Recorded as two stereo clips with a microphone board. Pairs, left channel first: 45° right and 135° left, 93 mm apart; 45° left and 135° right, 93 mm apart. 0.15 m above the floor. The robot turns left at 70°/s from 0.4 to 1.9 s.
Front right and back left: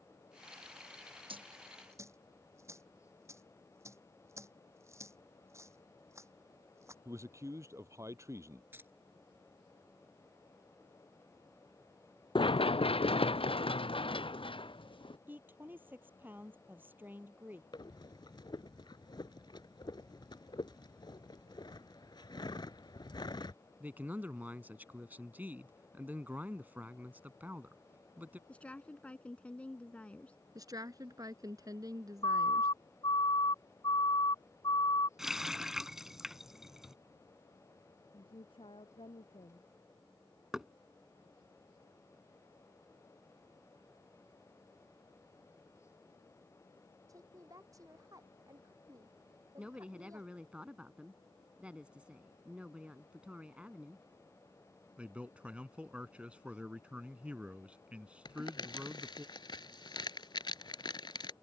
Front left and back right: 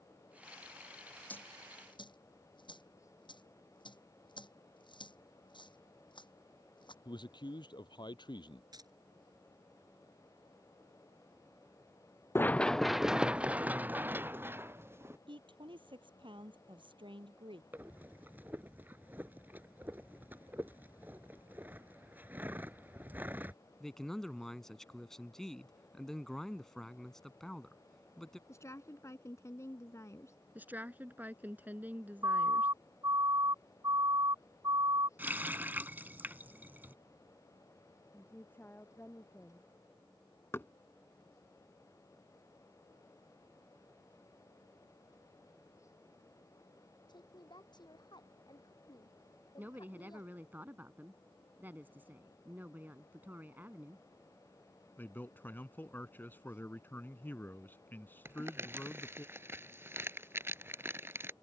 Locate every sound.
1.3 s a dropped coin: 120° left; by 7.0 s 75° left
7.0 s a man speaking: 80° left
8.7 s keys jangling: 165° right
12.3 s running footsteps: 15° right; by 15.2 s 70° right
15.3 s a woman speaking: 155° right
17.7 s breathing: 70° right
23.8 s a man speaking: 120° left
28.5 s a woman speaking: 20° left
30.6 s a woman speaking: 160° left
32.2 s a siren: 80° right; by 35.1 s 90° right
35.2 s a running tap: 145° right
38.1 s a woman speaking: 25° right
40.5 s knocking: 55° left
47.1 s a woman speaking: 85° left
49.6 s a woman speaking: 165° right
55.0 s a man speaking: 75° left
58.2 s crumpling: 75° right